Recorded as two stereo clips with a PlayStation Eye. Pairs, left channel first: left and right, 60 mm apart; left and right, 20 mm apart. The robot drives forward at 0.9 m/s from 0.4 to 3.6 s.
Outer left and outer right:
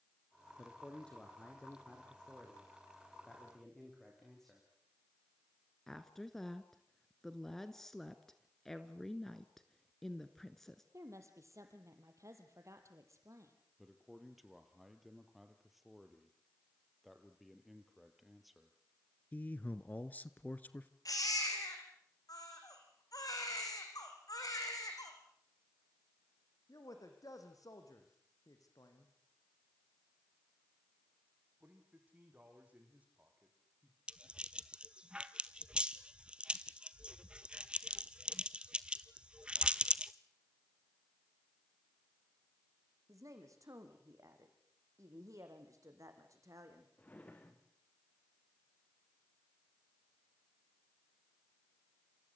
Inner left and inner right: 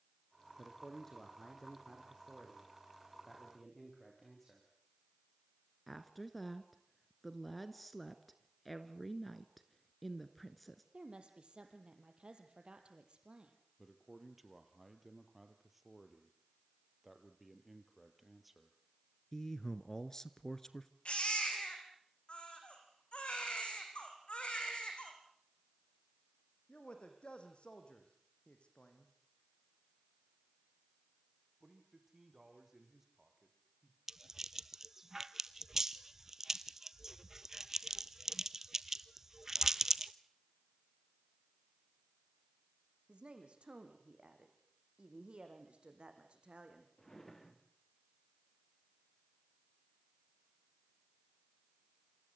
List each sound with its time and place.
0.6 s a man speaking: 20° left (ahead or behind), 3.5 m; by 4.7 s 10° left (ahead or behind), 6 m
5.9 s a woman speaking: 5° left (ahead or behind), 1.2 m
10.9 s a woman speaking: 60° right (ahead or behind), 3.5 m
13.8 s a man speaking: 5° right (ahead or behind), 3 m
19.3 s a man speaking: 25° left (ahead or behind), 1.2 m
21.1 s a baby crying: 75° left (ahead or behind), 5.5 m
26.7 s a man speaking: 70° left (ahead or behind), 4.5 m
31.6 s a man speaking: 20° right (ahead or behind), 5.5 m
34.1 s a rattle: 20° right (ahead or behind), 1.0 m
43.1 s a woman speaking: 65° right (ahead or behind), 4.5 m
47.0 s a drawer: 25° left (ahead or behind), 4 m